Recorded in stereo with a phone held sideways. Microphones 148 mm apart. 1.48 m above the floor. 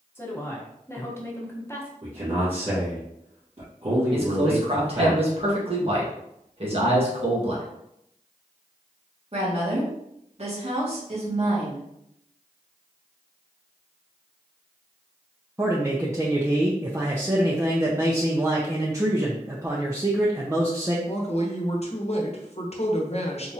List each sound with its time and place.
0.1 s a woman speaking: 15° left (ahead or behind), 1.1 m
2.0 s a man speaking: 45° right (ahead or behind), 1.9 m
4.1 s a man speaking: 40° right (ahead or behind), 1.7 m
9.3 s a woman speaking: 45° right (ahead or behind), 2 m
15.6 s a man speaking: 20° right (ahead or behind), 0.6 m
21.1 s a woman speaking: 45° left (ahead or behind), 1.0 m